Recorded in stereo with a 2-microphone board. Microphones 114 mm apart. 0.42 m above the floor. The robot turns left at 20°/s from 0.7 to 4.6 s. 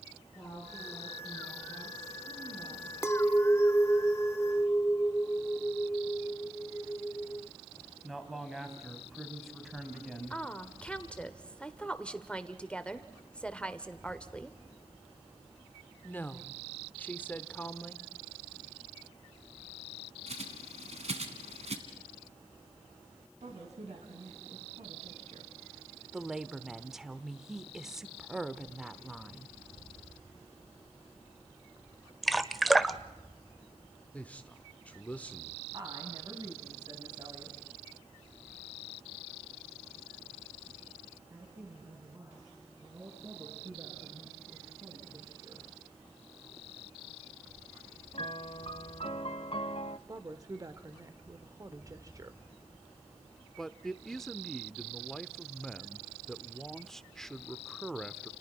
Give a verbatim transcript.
Not long after, Prudence returned again. Ah, Countess. I thought we should find you together, said Hyacinth archly. No, she said calmly. The labor men tell me he is superb in that line. They stopped to listen. I never reasoned, said Miss Elliot. Barbara threw back her neck with a haughty gesture. But it is a need in the life of men that wants should recur after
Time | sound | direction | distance
0.3 | a woman speaking | 5° left | 10 m
3.0 | a clink | 25° left (ahead or behind) | 0.7 m
8.0 | a man speaking | centre (ahead or behind) | 3 m
10.3 | a woman speaking | 10° left (ahead or behind) | 1.4 m
16.0 | a woman speaking | 15° left (ahead or behind) | 1.2 m
20.3 | a bird | 70° right (ahead or behind) | 2 m
23.4 | a woman speaking | 75° right (ahead or behind) | 4.5 m
26.1 | a woman speaking | 5° right (ahead or behind) | 1.0 m
32.2 | dripping | centre (ahead or behind) | 0.7 m
34.1 | a man speaking | 10° left (ahead or behind) | 0.9 m
35.7 | a woman speaking | 40° right (ahead or behind) | 3.5 m
41.3 | a man speaking | 40° right (ahead or behind) | 7.5 m
43.2 | a woman speaking | 40° right (ahead or behind) | 9 m
48.1 | a piano | 60° left (ahead or behind) | 0.7 m
50.1 | a woman speaking | 30° right (ahead or behind) | 1.4 m
53.6 | a man speaking | 5° left (ahead or behind) | 0.8 m